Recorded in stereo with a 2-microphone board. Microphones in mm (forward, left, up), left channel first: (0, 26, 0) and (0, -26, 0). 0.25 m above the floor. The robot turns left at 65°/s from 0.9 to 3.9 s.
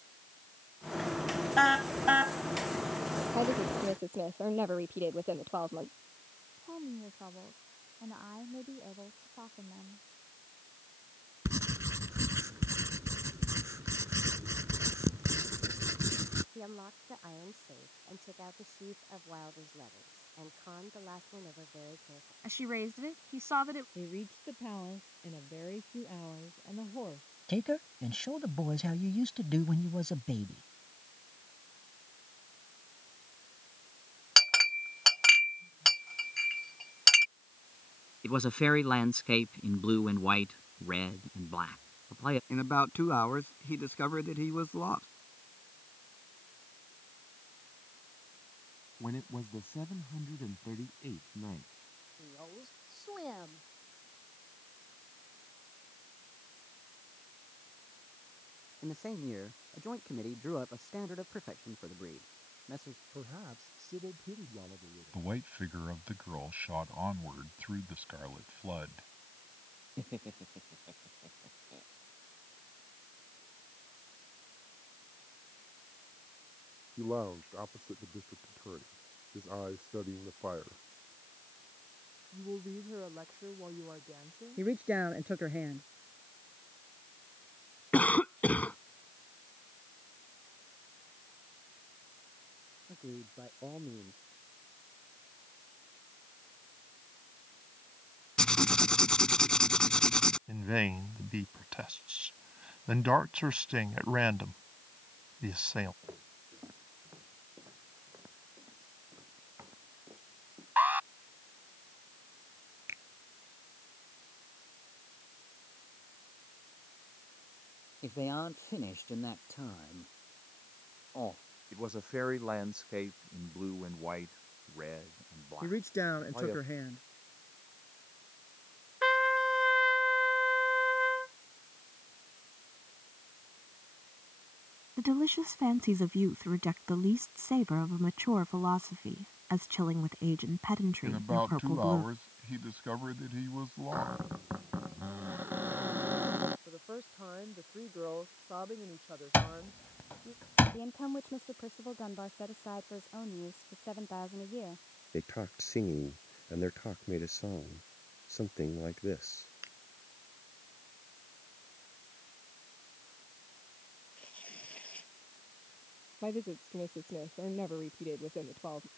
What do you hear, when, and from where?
1.6 s a car horn: 10° left; by 2.4 s 40° right
3.4 s a woman speaking: 100° right; by 6.0 s 135° right
6.6 s a woman speaking: 25° right (ahead or behind)
11.4 s writing: 70° right (ahead or behind)
16.6 s a woman speaking: 75° right (ahead or behind)
22.4 s a woman speaking: 60° right (ahead or behind)
23.9 s a woman speaking: 25° left (ahead or behind)
27.5 s a man speaking: 10° left (ahead or behind)
34.4 s a clink: 5° left (ahead or behind)
38.2 s a man speaking: 20° left (ahead or behind)
42.5 s a man speaking: 40° left (ahead or behind)
49.0 s a man speaking: 45° left (ahead or behind)
52.2 s a woman speaking: centre (ahead or behind)
58.8 s a man speaking: centre (ahead or behind)
63.1 s a man speaking: 80° right
65.1 s a man speaking: 30° right (ahead or behind)
70.0 s laughter: 30° right (ahead or behind)
77.0 s a man speaking: 20° right (ahead or behind)
82.3 s a woman speaking: 40° right (ahead or behind)
84.6 s a man speaking: 30° right (ahead or behind)
87.9 s a cough: 30° left (ahead or behind)
92.9 s a man speaking: 25° right (ahead or behind)
98.4 s writing: 15° left (ahead or behind)
100.5 s a man speaking: 20° right (ahead or behind)
106.0 s footsteps: 70° right (ahead or behind); by 110.7 s 65° right (ahead or behind)
110.8 s an alarm: 35° right (ahead or behind)
112.9 s a finger snap: 60° right (ahead or behind)
118.0 s a man speaking: 60° left (ahead or behind)
121.7 s a man speaking: 20° right (ahead or behind)
125.6 s a man speaking: 65° left (ahead or behind)
129.0 s a trumpet: 10° right (ahead or behind)
135.0 s a woman speaking: 50° right (ahead or behind)
141.0 s a man speaking: 30° right (ahead or behind)
143.9 s a cupboard door: 40° right (ahead or behind)
146.7 s a woman speaking: 30° right (ahead or behind)
149.3 s an alarm clock: 40° left (ahead or behind)
150.7 s a woman speaking: 45° left (ahead or behind)
155.1 s a man speaking: 70° left (ahead or behind)
159.6 s a finger snap: 60° right (ahead or behind)
164.2 s tearing paper: 25° left (ahead or behind)
166.2 s a woman speaking: 5° left (ahead or behind)